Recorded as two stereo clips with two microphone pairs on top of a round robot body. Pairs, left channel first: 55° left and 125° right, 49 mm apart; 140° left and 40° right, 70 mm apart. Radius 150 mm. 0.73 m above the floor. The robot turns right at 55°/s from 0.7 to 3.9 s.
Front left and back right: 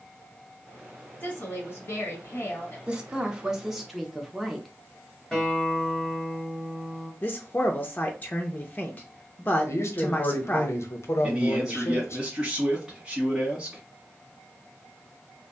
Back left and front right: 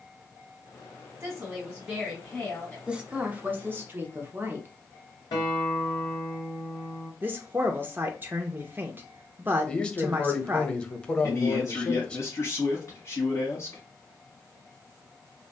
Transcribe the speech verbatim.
Cicely was very pale. The scarf was the streak of white. This horrible sight turned me faint, but the Eastern to my Party surprise... ponies were put on Any answer yet, Mister Swift, she would ask.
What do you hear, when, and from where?
1.2 s a woman speaking: 10° left, 1.3 m; by 2.8 s 95° left, 1.3 m
2.9 s a woman speaking: 110° right, 0.8 m; by 4.7 s 55° right, 0.8 m
5.3 s a guitar: 135° left, 0.7 m
7.2 s a man speaking: 10° left, 0.6 m
9.7 s a man speaking: 70° left, 0.8 m
11.2 s a man speaking: 170° left, 1.5 m